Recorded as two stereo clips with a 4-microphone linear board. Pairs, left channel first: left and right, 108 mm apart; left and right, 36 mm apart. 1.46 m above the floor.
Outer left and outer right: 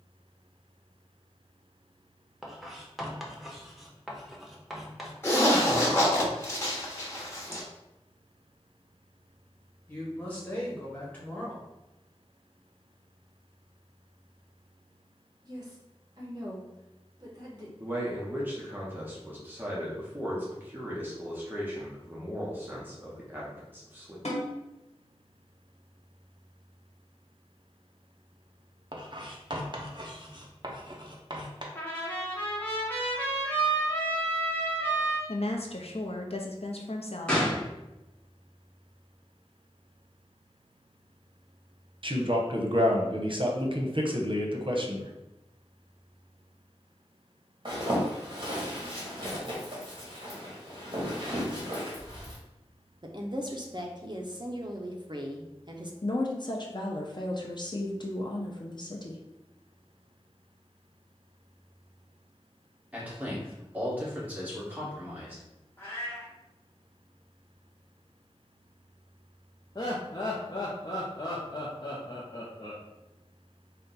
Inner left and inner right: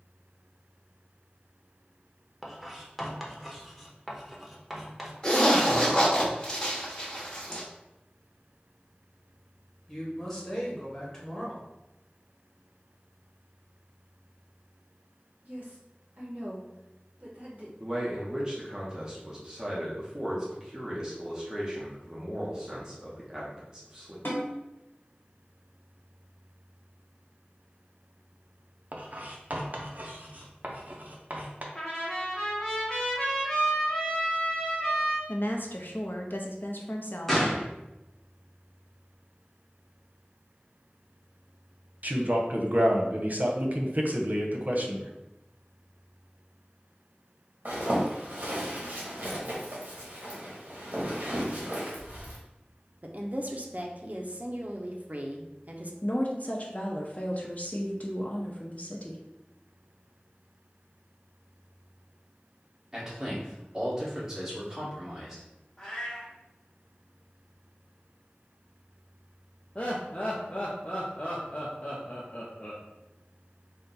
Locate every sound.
2.4 s writing: centre (ahead or behind), 0.7 m
5.2 s a zipper: 25° left (ahead or behind), 1.1 m
9.9 s a man speaking: 15° left (ahead or behind), 1.4 m
15.4 s a woman speaking: 40° right (ahead or behind), 1.4 m
17.8 s a man speaking: 20° right (ahead or behind), 0.9 m
24.2 s a snare drum: 85° left, 1.4 m
28.9 s writing: 45° right (ahead or behind), 0.6 m
31.8 s a trumpet: 15° left (ahead or behind), 1.0 m
35.3 s a woman speaking: 70° left (ahead or behind), 0.7 m
37.3 s a gunshot: 10° left (ahead or behind), 1.1 m
42.0 s a man speaking: 50° right (ahead or behind), 0.6 m
47.6 s a zipper: 50° right (ahead or behind), 1.2 m
53.0 s a woman speaking: 45° right (ahead or behind), 0.6 m
56.0 s a woman speaking: 45° left (ahead or behind), 0.6 m
62.9 s a man speaking: 15° right (ahead or behind), 1.7 m
65.8 s a cat meowing: 20° left (ahead or behind), 1.0 m
69.8 s laughter: 35° left (ahead or behind), 0.6 m